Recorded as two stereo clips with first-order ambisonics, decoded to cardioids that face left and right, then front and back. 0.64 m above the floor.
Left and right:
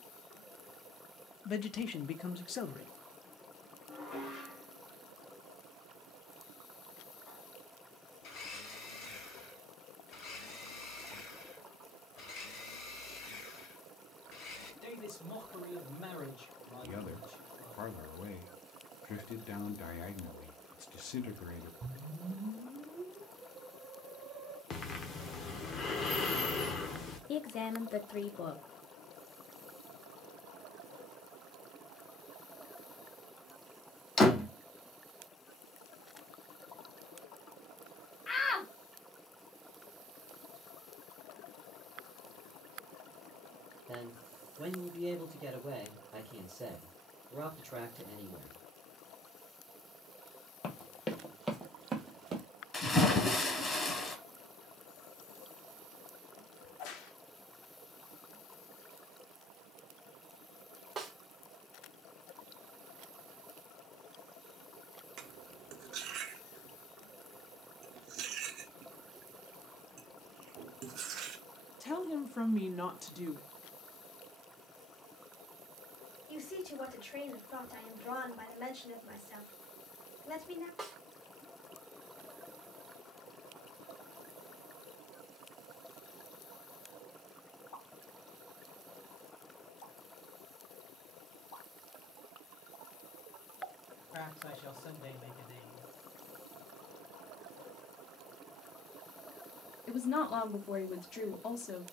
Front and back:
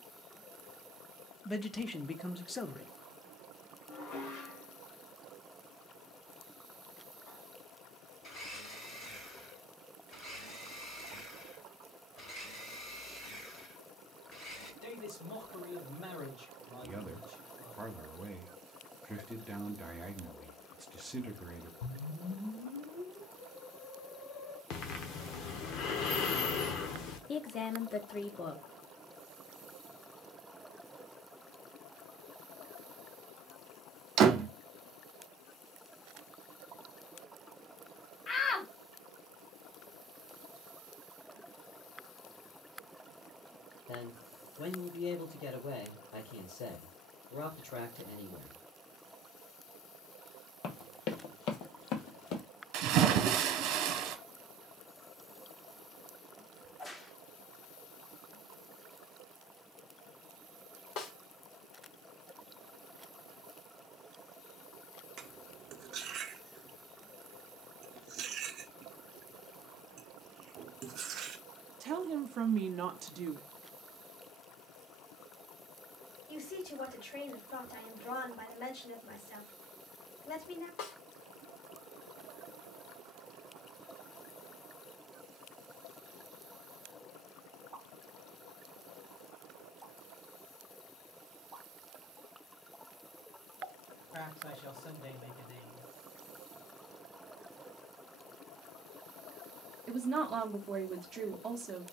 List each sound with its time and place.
1.4 s a man speaking: 65° left, 0.6 m
3.9 s dishes clattering: 30° left, 1.9 m
8.2 s a blender: 60° left, 3 m
14.8 s a man speaking: 55° left, 3.5 m
16.8 s a man speaking: 100° left, 0.9 m
21.8 s a whoosh: 35° right, 1.6 m
24.7 s breathing: 30° left, 1.0 m
27.3 s a woman speaking: 55° left, 0.7 m
34.2 s a door slam: 150° left, 0.8 m
38.3 s a shout: 35° left, 0.5 m
43.9 s a man speaking: 10° right, 1.9 m
50.6 s running footsteps: 40° left, 1.1 m; by 52.4 s 35° right, 1.4 m
52.7 s a splash: 160° left, 1.1 m
56.6 s a crack: 75° left, 0.8 m
61.0 s a snare drum: 25° right, 1.1 m
65.2 s cutlery clinking: 130° right, 0.6 m
71.8 s a woman speaking: 155° left, 0.6 m
76.3 s a woman speaking: 35° left, 3 m
80.8 s a snare drum: 5° right, 1.3 m
87.7 s a pop: 100° left, 2.5 m
94.1 s a man speaking: 65° left, 2 m
99.9 s a woman speaking: 125° left, 1.1 m